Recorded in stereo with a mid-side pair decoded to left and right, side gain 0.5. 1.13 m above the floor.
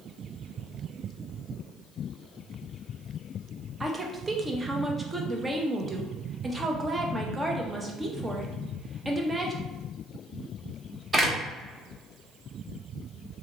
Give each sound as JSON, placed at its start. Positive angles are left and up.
{"t": 3.8, "sound": "a woman speaking", "azimuth_deg": -20, "distance_m": 0.9}
{"t": 11.1, "sound": "a door slam", "azimuth_deg": -20, "distance_m": 1.3}